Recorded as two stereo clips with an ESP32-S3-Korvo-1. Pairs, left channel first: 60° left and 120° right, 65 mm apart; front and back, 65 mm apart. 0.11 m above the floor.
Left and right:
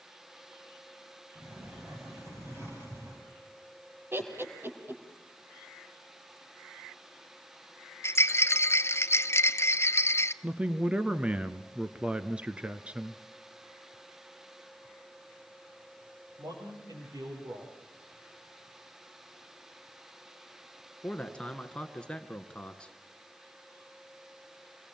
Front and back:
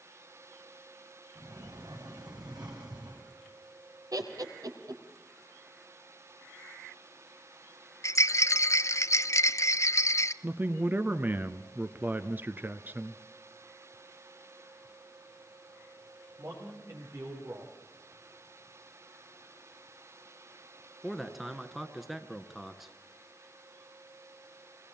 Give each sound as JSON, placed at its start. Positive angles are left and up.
{"t": 1.4, "sound": "a sliding door", "azimuth_deg": -170, "distance_m": 7.0}
{"t": 4.1, "sound": "laughter", "azimuth_deg": -170, "distance_m": 4.0}
{"t": 8.0, "sound": "a rattle", "azimuth_deg": 25, "distance_m": 0.7}
{"t": 10.4, "sound": "a man speaking", "azimuth_deg": -170, "distance_m": 1.2}
{"t": 16.4, "sound": "a man speaking", "azimuth_deg": -135, "distance_m": 9.5}
{"t": 21.0, "sound": "a man speaking", "azimuth_deg": 95, "distance_m": 1.6}